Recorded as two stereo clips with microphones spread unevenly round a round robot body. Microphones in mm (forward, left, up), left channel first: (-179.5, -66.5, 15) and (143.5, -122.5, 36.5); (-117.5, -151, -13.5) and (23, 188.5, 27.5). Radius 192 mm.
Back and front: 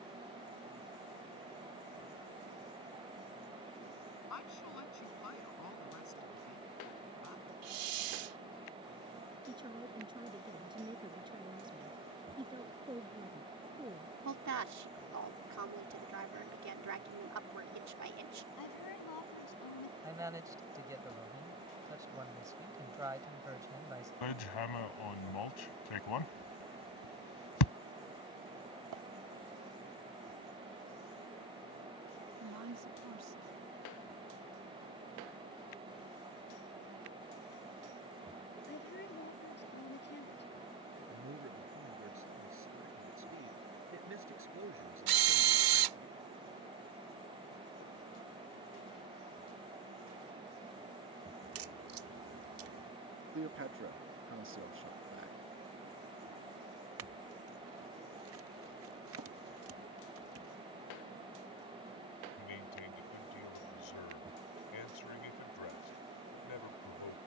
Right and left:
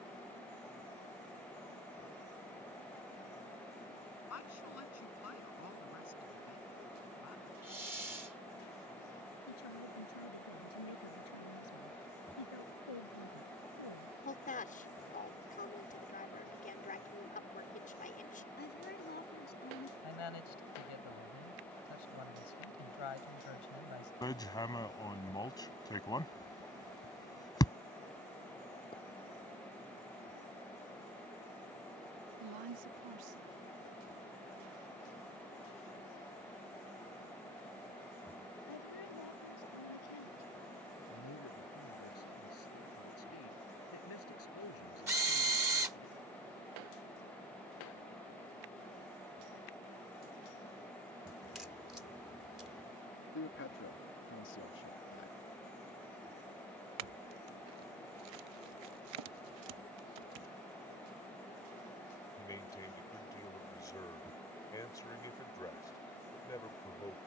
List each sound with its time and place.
4.3 s a woman speaking: 160° right
7.6 s a hiss: 20° right
9.5 s a woman speaking: 85° right
14.2 s a woman speaking: 45° right
18.6 s a woman speaking: 175° right
20.0 s a man speaking: 90° right
24.2 s hammering: 165° left
28.9 s a pop: 35° right
32.4 s a woman speaking: 35° left
38.7 s a woman speaking: 135° right
41.1 s a man speaking: 55° right
45.1 s a drill: 15° right
51.4 s a crack: 25° right
53.3 s a man speaking: 60° right
57.0 s a clink: 45° left
62.4 s a man speaking: 165° left